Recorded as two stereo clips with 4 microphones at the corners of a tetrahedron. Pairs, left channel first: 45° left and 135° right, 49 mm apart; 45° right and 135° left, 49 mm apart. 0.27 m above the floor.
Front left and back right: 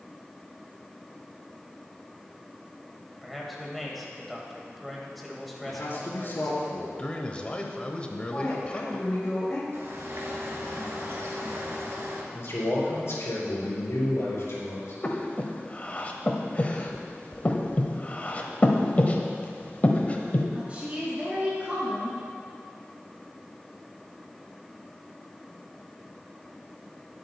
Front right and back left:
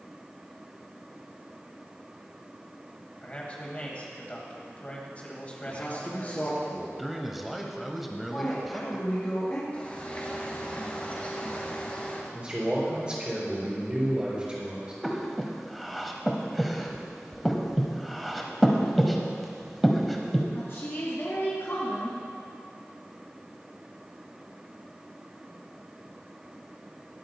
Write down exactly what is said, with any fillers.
Perhaps good name, said the doctor, throwing considerable It stress on has to be Oliver's. soft. During his life, I was merely a Quiet. puppy. When we go any Mister Walcott's care will be new life to us. Uh, she is very calm.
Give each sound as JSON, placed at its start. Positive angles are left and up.
{"t": 3.2, "sound": "a man speaking", "azimuth_deg": -40, "distance_m": 1.7}
{"t": 5.6, "sound": "a man speaking", "azimuth_deg": 10, "distance_m": 4.0}
{"t": 7.0, "sound": "a man speaking", "azimuth_deg": 50, "distance_m": 1.1}
{"t": 8.3, "sound": "a woman speaking", "azimuth_deg": -5, "distance_m": 2.0}
{"t": 9.7, "sound": "a bird", "azimuth_deg": -105, "distance_m": 2.0}
{"t": 12.3, "sound": "a man speaking", "azimuth_deg": 65, "distance_m": 3.5}
{"t": 15.0, "sound": "breathing", "azimuth_deg": 40, "distance_m": 1.0}
{"t": 20.6, "sound": "a woman speaking", "azimuth_deg": -75, "distance_m": 4.0}